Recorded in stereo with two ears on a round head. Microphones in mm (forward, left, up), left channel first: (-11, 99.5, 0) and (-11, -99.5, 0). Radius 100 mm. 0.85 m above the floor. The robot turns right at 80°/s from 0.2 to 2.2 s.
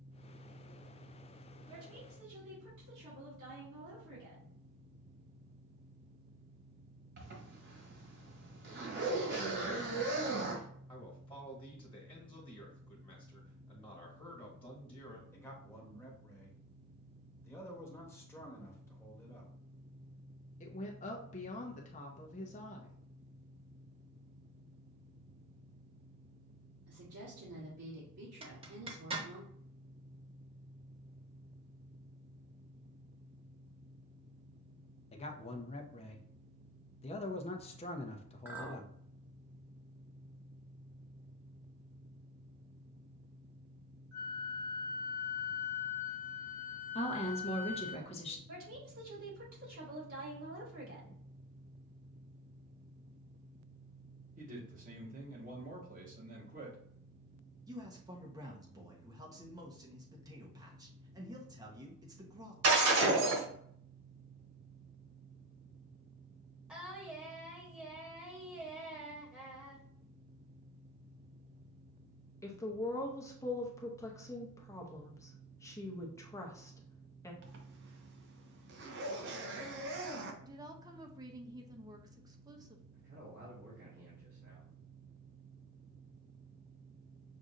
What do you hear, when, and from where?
1.7 s a woman speaking: 100° right, 2 m; by 4.5 s 55° right, 2 m
7.2 s a zipper: 50° right (ahead or behind), 1.5 m
10.9 s a man speaking: 25° left (ahead or behind), 1.4 m
15.3 s a man speaking: 10° left (ahead or behind), 1.1 m
20.6 s a woman speaking: 30° left (ahead or behind), 0.6 m
26.9 s a woman speaking: 75° right (ahead or behind), 1.4 m
28.4 s a zipper: 25° right (ahead or behind), 0.7 m
35.1 s a man speaking: 25° left (ahead or behind), 0.5 m
38.5 s a clink: 10° right (ahead or behind), 0.8 m
44.1 s a flute: 60° right (ahead or behind), 1.6 m
47.0 s a woman speaking: 30° left (ahead or behind), 0.8 m
48.5 s a woman speaking: 60° right (ahead or behind), 2.5 m
54.4 s a man speaking: 35° right (ahead or behind), 1.5 m
57.7 s a man speaking: 15° right (ahead or behind), 1.0 m
62.6 s breaking glass: 75° right (ahead or behind), 2 m
66.7 s singing: 5° right (ahead or behind), 1.2 m
72.4 s a woman speaking: 15° left (ahead or behind), 0.7 m
77.4 s a zipper: 50° right (ahead or behind), 0.7 m
80.4 s a woman speaking: 15° right (ahead or behind), 0.6 m
82.9 s a man speaking: 45° right (ahead or behind), 1.8 m